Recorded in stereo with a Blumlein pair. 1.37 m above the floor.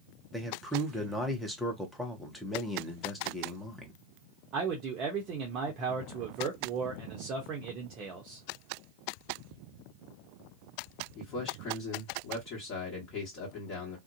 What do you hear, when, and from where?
0.3 s a man speaking: straight ahead, 0.8 m
4.5 s a man speaking: 35° right, 0.7 m
11.2 s a man speaking: 35° left, 1.2 m